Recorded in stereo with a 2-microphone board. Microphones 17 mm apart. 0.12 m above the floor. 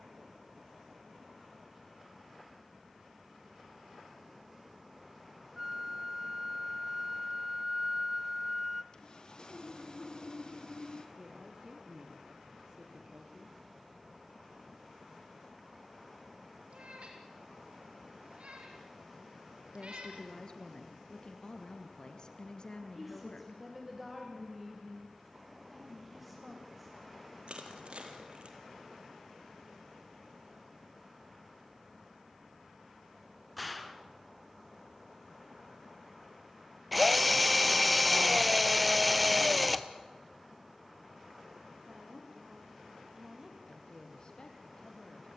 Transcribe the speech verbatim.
This was the wise woman, looking all around the place and examining her work. With them in the garden in the evening, and he smokes.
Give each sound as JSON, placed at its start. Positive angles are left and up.
{"t": 5.6, "sound": "a flute", "side_deg": -15, "distance_m": 0.5}
{"t": 8.9, "sound": "sawing", "side_deg": 45, "distance_m": 2.5}
{"t": 11.2, "sound": "a woman speaking", "side_deg": -40, "distance_m": 4.0}
{"t": 16.7, "sound": "a cat meowing", "side_deg": -65, "distance_m": 3.0}
{"t": 19.7, "sound": "a woman speaking", "side_deg": 50, "distance_m": 2.5}
{"t": 22.9, "sound": "a woman speaking", "side_deg": 0, "distance_m": 7.5}
{"t": 27.5, "sound": "crushing", "side_deg": -65, "distance_m": 3.5}
{"t": 33.6, "sound": "a gunshot", "side_deg": 5, "distance_m": 1.6}
{"t": 36.9, "sound": "a drill", "side_deg": 0, "distance_m": 1.0}
{"t": 41.9, "sound": "a woman speaking", "side_deg": -15, "distance_m": 5.0}
{"t": 43.7, "sound": "a man speaking", "side_deg": 50, "distance_m": 4.5}